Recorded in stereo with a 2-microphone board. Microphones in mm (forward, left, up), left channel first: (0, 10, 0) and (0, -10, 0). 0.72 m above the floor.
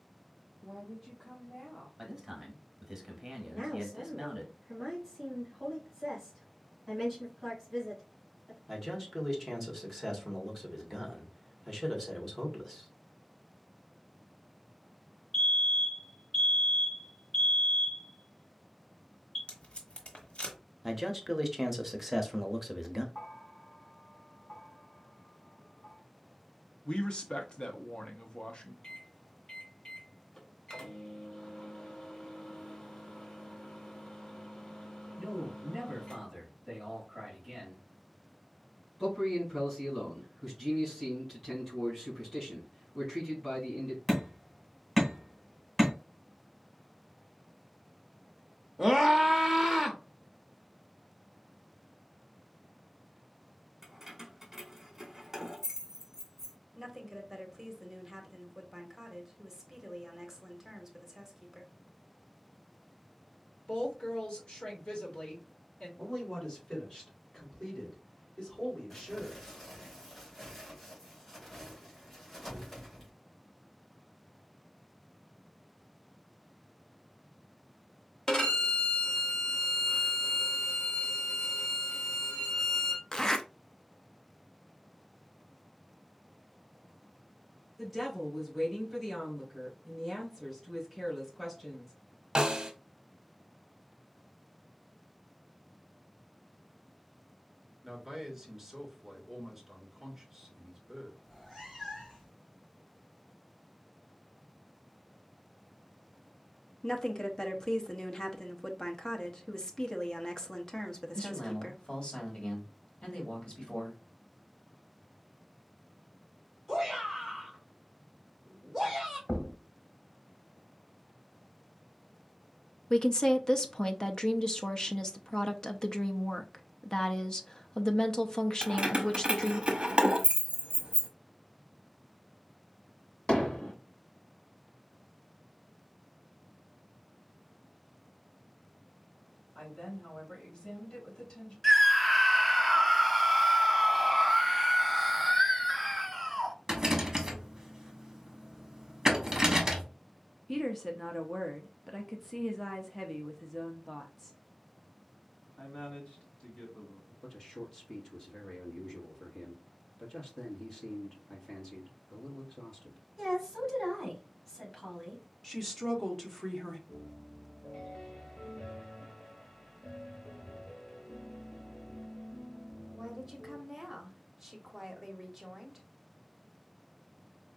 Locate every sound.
0.6 s a woman speaking: 20° right (ahead or behind), 0.6 m; by 1.9 s 30° left (ahead or behind), 1.8 m
2.0 s a man speaking: 25° right (ahead or behind), 1.2 m
3.5 s a woman speaking: 5° left (ahead or behind), 2.5 m
8.7 s a man speaking: 15° left (ahead or behind), 1.6 m
15.3 s a fire alarm: 15° left (ahead or behind), 3 m
19.5 s tape being pulled: 75° left (ahead or behind), 1.2 m
20.8 s a man speaking: 10° right (ahead or behind), 0.7 m
23.1 s a bell: 55° left (ahead or behind), 1.4 m
26.9 s a man speaking: 50° left (ahead or behind), 0.8 m
28.8 s a microwave: 35° left (ahead or behind), 1.1 m
35.2 s a man speaking: 5° left (ahead or behind), 1.8 m
39.0 s a man speaking: 5° left (ahead or behind), 2.5 m
44.1 s hammering: 15° left (ahead or behind), 2 m
48.8 s a scream: 5° right (ahead or behind), 0.6 m
53.8 s keys jangling: 10° right (ahead or behind), 1.4 m
56.8 s a woman speaking: 15° right (ahead or behind), 0.9 m
63.7 s a woman speaking: 65° left (ahead or behind), 1.4 m
66.0 s a man speaking: 35° left (ahead or behind), 2.5 m
68.9 s crumpling: 20° left (ahead or behind), 3 m
78.3 s a violin: 30° left (ahead or behind), 1.1 m
83.1 s a zipper: 30° left (ahead or behind), 0.5 m
87.8 s a woman speaking: centre (ahead or behind), 3 m
92.3 s a snare drum: 40° right (ahead or behind), 0.7 m
97.8 s a man speaking: 10° right (ahead or behind), 1.7 m
101.2 s a cat meowing: 10° left (ahead or behind), 2.0 m
106.8 s a woman speaking: 35° left (ahead or behind), 0.8 m
111.1 s a man speaking: 50° left (ahead or behind), 1.6 m
116.7 s a shout: 20° left (ahead or behind), 2 m
119.3 s a thud: 40° left (ahead or behind), 0.9 m
122.9 s a woman speaking: 35° left (ahead or behind), 0.5 m
128.6 s keys jangling: 60° right (ahead or behind), 0.7 m
133.3 s hammering: 55° left (ahead or behind), 1.5 m
139.6 s a woman speaking: 40° left (ahead or behind), 2.5 m
141.6 s a scream: 5° left (ahead or behind), 0.7 m
146.7 s a rattle: 20° right (ahead or behind), 1.1 m
150.5 s a woman speaking: 5° left (ahead or behind), 0.5 m
155.6 s a man speaking: 50° left (ahead or behind), 1.7 m
157.2 s a man speaking: 30° left (ahead or behind), 1.4 m
163.2 s a woman speaking: 10° left (ahead or behind), 3 m
165.4 s a woman speaking: 15° left (ahead or behind), 1.1 m
166.9 s a piano: 45° left (ahead or behind), 1.3 m
172.9 s a woman speaking: 10° right (ahead or behind), 0.8 m